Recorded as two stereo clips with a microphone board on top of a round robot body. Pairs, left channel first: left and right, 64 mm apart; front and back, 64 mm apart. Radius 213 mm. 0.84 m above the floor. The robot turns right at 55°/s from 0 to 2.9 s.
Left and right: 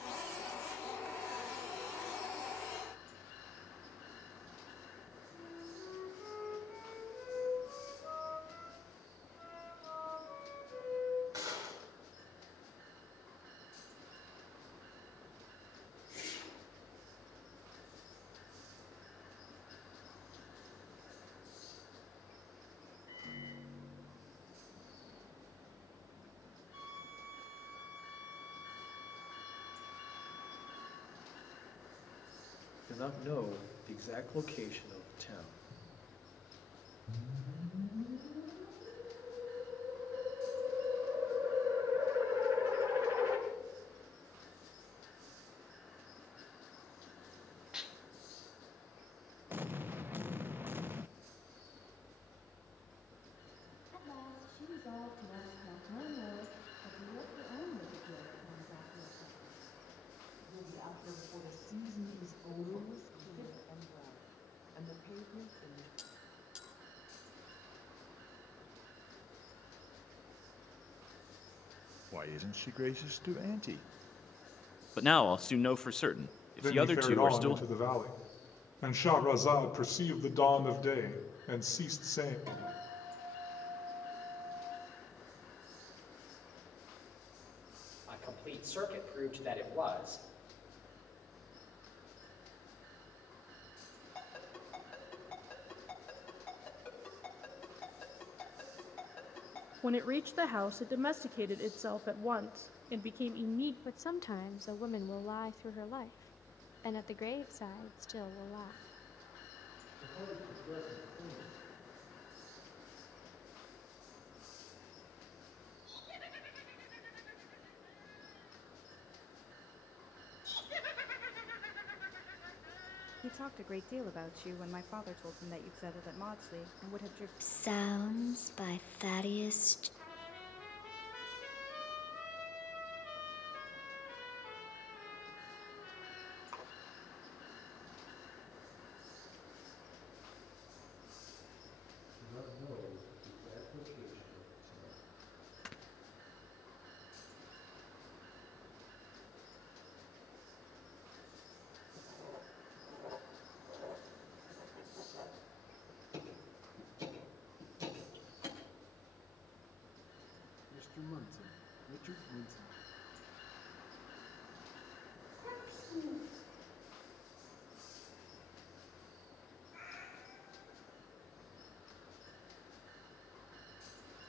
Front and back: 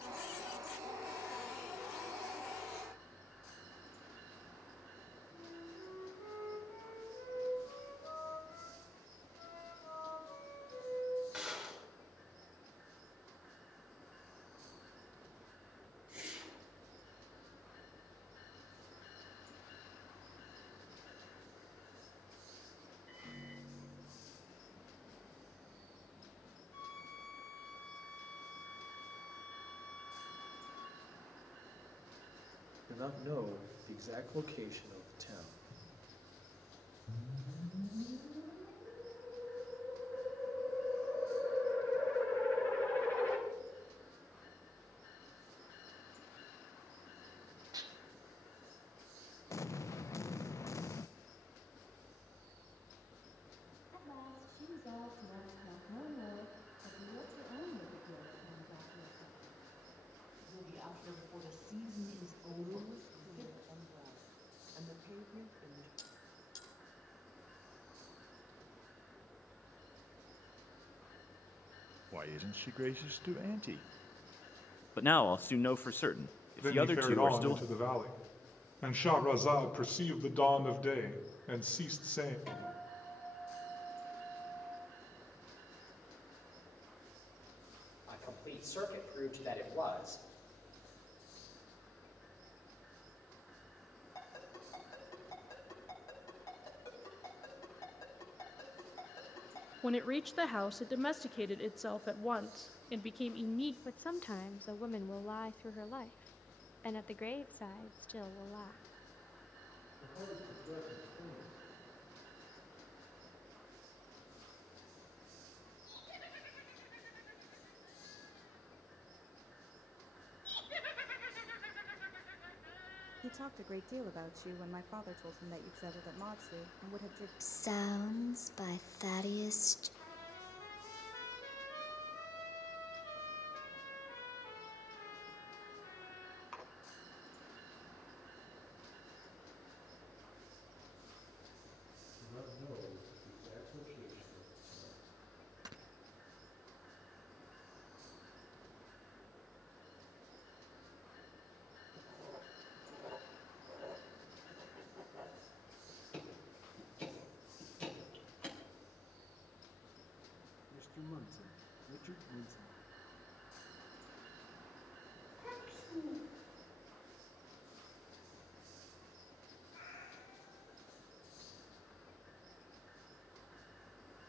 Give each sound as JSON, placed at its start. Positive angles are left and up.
{"t": 5.3, "sound": "a flute", "azimuth_deg": -10, "distance_m": 8.0}
{"t": 11.3, "sound": "a gunshot", "azimuth_deg": -95, "distance_m": 5.5}
{"t": 16.1, "sound": "a whoosh", "azimuth_deg": 110, "distance_m": 1.4}
{"t": 23.1, "sound": "a microwave", "azimuth_deg": -75, "distance_m": 7.5}
{"t": 26.7, "sound": "a flute", "azimuth_deg": -50, "distance_m": 5.5}
{"t": 32.9, "sound": "a man speaking", "azimuth_deg": 150, "distance_m": 1.2}
{"t": 35.7, "sound": "a thud", "azimuth_deg": -55, "distance_m": 6.5}
{"t": 37.1, "sound": "a whoosh", "azimuth_deg": -55, "distance_m": 4.5}
{"t": 47.7, "sound": "dishes clattering", "azimuth_deg": -165, "distance_m": 1.2}
{"t": 49.5, "sound": "an explosion", "azimuth_deg": -35, "distance_m": 0.5}
{"t": 53.9, "sound": "a woman speaking", "azimuth_deg": 20, "distance_m": 5.0}
{"t": 60.4, "sound": "a woman speaking", "azimuth_deg": -100, "distance_m": 7.5}
{"t": 62.5, "sound": "a woman speaking", "azimuth_deg": 130, "distance_m": 1.4}
{"t": 66.0, "sound": "a bell", "azimuth_deg": -15, "distance_m": 1.9}
{"t": 72.1, "sound": "a man speaking", "azimuth_deg": -125, "distance_m": 0.6}
{"t": 75.0, "sound": "a man speaking", "azimuth_deg": 20, "distance_m": 0.6}
{"t": 76.6, "sound": "a man speaking", "azimuth_deg": 65, "distance_m": 1.4}
{"t": 82.5, "sound": "a guitar", "azimuth_deg": -85, "distance_m": 5.5}
{"t": 88.1, "sound": "a man speaking", "azimuth_deg": -30, "distance_m": 5.0}
{"t": 94.2, "sound": "a ringtone", "azimuth_deg": 20, "distance_m": 5.0}
{"t": 99.8, "sound": "a woman speaking", "azimuth_deg": -90, "distance_m": 0.7}
{"t": 103.8, "sound": "a woman speaking", "azimuth_deg": 65, "distance_m": 0.5}
{"t": 110.0, "sound": "a man speaking", "azimuth_deg": -15, "distance_m": 8.0}
{"t": 115.8, "sound": "laughter", "azimuth_deg": 5, "distance_m": 2.5}
{"t": 120.5, "sound": "laughter", "azimuth_deg": 60, "distance_m": 1.9}
{"t": 123.2, "sound": "a woman speaking", "azimuth_deg": -155, "distance_m": 0.6}
{"t": 127.4, "sound": "a woman speaking", "azimuth_deg": 30, "distance_m": 0.7}
{"t": 130.0, "sound": "a trumpet", "azimuth_deg": -15, "distance_m": 8.0}
{"t": 136.5, "sound": "a splash", "azimuth_deg": -75, "distance_m": 3.0}
{"t": 142.2, "sound": "a man speaking", "azimuth_deg": -50, "distance_m": 7.5}
{"t": 145.7, "sound": "snoring", "azimuth_deg": 170, "distance_m": 0.8}
{"t": 152.0, "sound": "writing", "azimuth_deg": -120, "distance_m": 1.1}
{"t": 156.1, "sound": "ticking", "azimuth_deg": -70, "distance_m": 4.0}
{"t": 160.7, "sound": "a man speaking", "azimuth_deg": 40, "distance_m": 1.5}
{"t": 165.3, "sound": "a child speaking", "azimuth_deg": -90, "distance_m": 6.5}
{"t": 169.7, "sound": "a cat meowing", "azimuth_deg": 5, "distance_m": 3.5}